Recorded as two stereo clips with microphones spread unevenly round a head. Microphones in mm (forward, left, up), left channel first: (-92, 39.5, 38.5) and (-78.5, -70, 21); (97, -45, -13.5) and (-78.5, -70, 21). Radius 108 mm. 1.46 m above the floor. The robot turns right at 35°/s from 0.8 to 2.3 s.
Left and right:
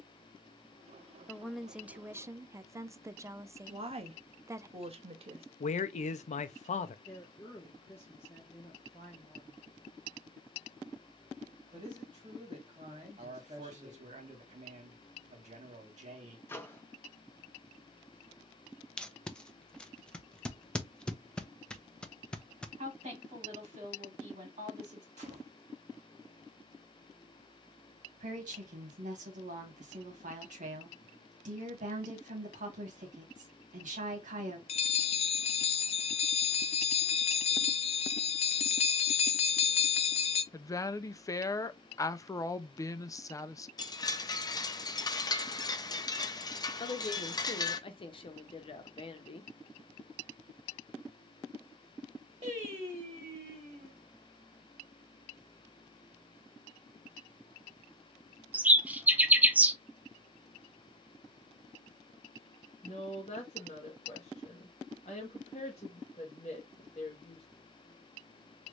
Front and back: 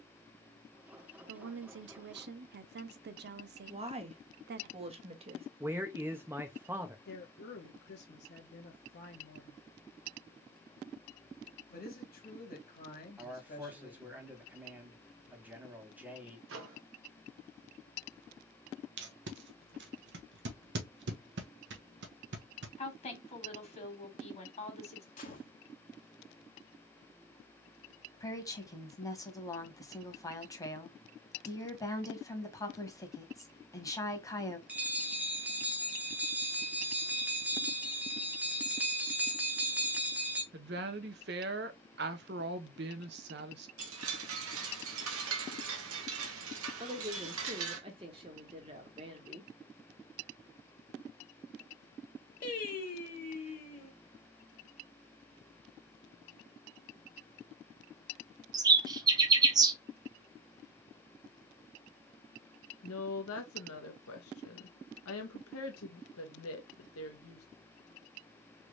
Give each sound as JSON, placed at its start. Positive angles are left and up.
{"t": 1.3, "sound": "a woman speaking", "azimuth_deg": -175, "distance_m": 0.6}
{"t": 3.7, "sound": "a woman speaking", "azimuth_deg": -115, "distance_m": 1.2}
{"t": 5.6, "sound": "a man speaking", "azimuth_deg": 110, "distance_m": 0.5}
{"t": 7.0, "sound": "a woman speaking", "azimuth_deg": 20, "distance_m": 0.8}
{"t": 11.7, "sound": "a man speaking", "azimuth_deg": -25, "distance_m": 1.9}
{"t": 13.2, "sound": "a man speaking", "azimuth_deg": -90, "distance_m": 1.6}
{"t": 16.5, "sound": "a microwave", "azimuth_deg": 170, "distance_m": 0.9}
{"t": 19.0, "sound": "tape being pulled", "azimuth_deg": 175, "distance_m": 0.7}
{"t": 22.8, "sound": "a woman speaking", "azimuth_deg": -40, "distance_m": 1.8}
{"t": 25.2, "sound": "a gunshot", "azimuth_deg": -35, "distance_m": 1.6}
{"t": 28.2, "sound": "a woman speaking", "azimuth_deg": -65, "distance_m": 1.5}
{"t": 34.7, "sound": "a bell", "azimuth_deg": 110, "distance_m": 0.5}
{"t": 40.5, "sound": "a woman speaking", "azimuth_deg": 155, "distance_m": 0.6}
{"t": 43.8, "sound": "a chime", "azimuth_deg": 155, "distance_m": 0.7}
{"t": 46.8, "sound": "a woman speaking", "azimuth_deg": 130, "distance_m": 0.9}
{"t": 52.4, "sound": "singing", "azimuth_deg": -30, "distance_m": 1.7}
{"t": 58.5, "sound": "a bird", "azimuth_deg": -160, "distance_m": 0.5}
{"t": 62.8, "sound": "a woman speaking", "azimuth_deg": 35, "distance_m": 0.9}